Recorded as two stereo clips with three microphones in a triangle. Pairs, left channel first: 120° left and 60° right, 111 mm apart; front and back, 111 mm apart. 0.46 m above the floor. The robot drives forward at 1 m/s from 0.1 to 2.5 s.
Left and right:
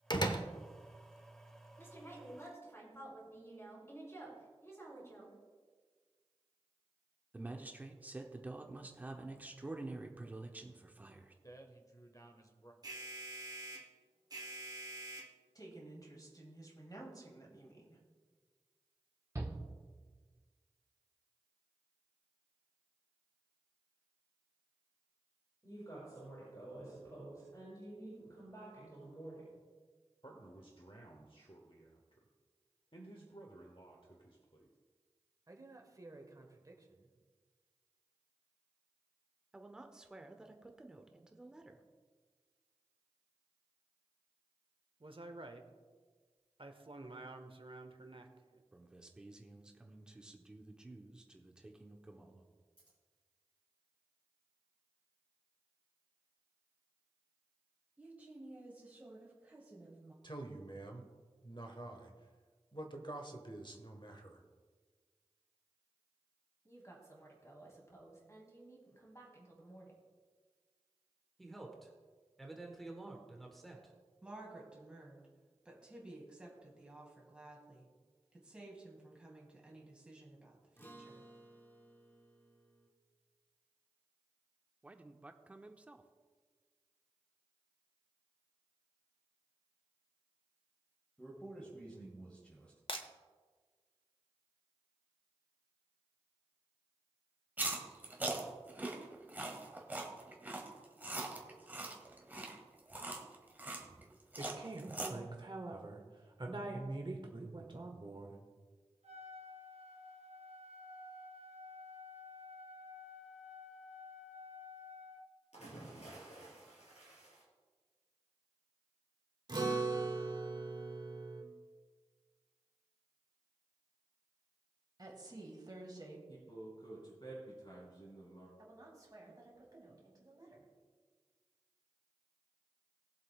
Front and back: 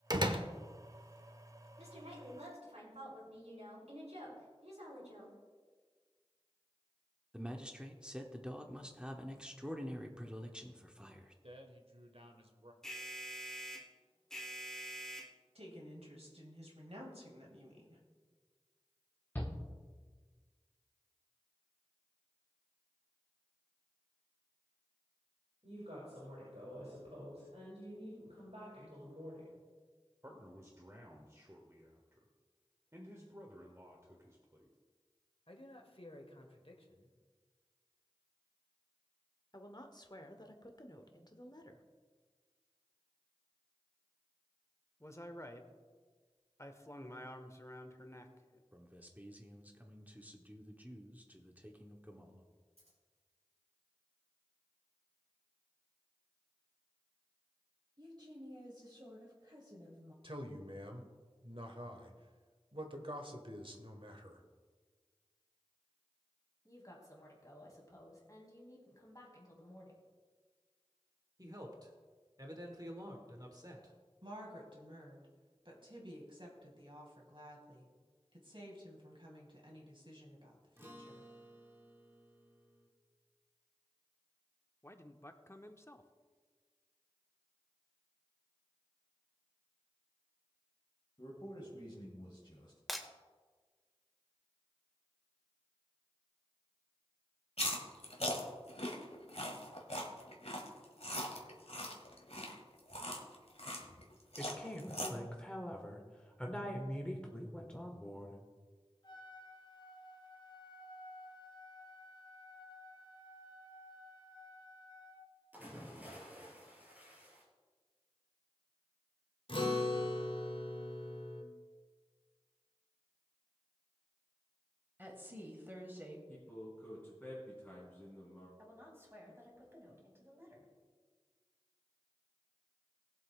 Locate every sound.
0.1 s a door slam: 145° left, 0.7 m; by 0.5 s 160° left, 1.0 m
1.8 s a woman speaking: 175° right, 4 m
7.3 s a man speaking: 110° right, 1.0 m
11.4 s a man speaking: 175° left, 1.3 m
12.8 s an alarm: 85° right, 1.3 m
15.6 s a woman speaking: 175° left, 2.5 m
19.4 s a shout: 45° right, 1.4 m
25.6 s a woman speaking: 175° left, 5.5 m
30.2 s a man speaking: 125° left, 1.2 m
35.5 s a man speaking: 5° right, 1.6 m
39.5 s a woman speaking: 20° left, 1.0 m
45.0 s a man speaking: 55° right, 1.1 m
48.7 s a man speaking: 130° right, 1.1 m
52.8 s scissors: 155° left, 4.5 m
58.0 s a woman speaking: 135° right, 1.9 m
60.2 s a man speaking: 155° left, 1.4 m
66.7 s a woman speaking: 55° left, 3 m
71.4 s a man speaking: 150° right, 1.4 m
74.2 s a woman speaking: 140° right, 3 m
80.8 s a guitar: 155° left, 1.2 m
84.8 s a man speaking: straight ahead, 0.7 m
91.2 s a man speaking: 40° left, 2.5 m
92.9 s breaking glass: 90° left, 0.9 m
97.6 s chewing: 15° left, 1.6 m
104.4 s a woman speaking: 75° right, 1.2 m
109.0 s a trumpet: 45° right, 1.9 m
115.5 s a splash: 105° left, 3 m
119.5 s a guitar: 20° right, 1.3 m
125.0 s a woman speaking: 110° right, 2.5 m
126.3 s a man speaking: 80° left, 3.5 m
128.6 s a woman speaking: 115° right, 3.5 m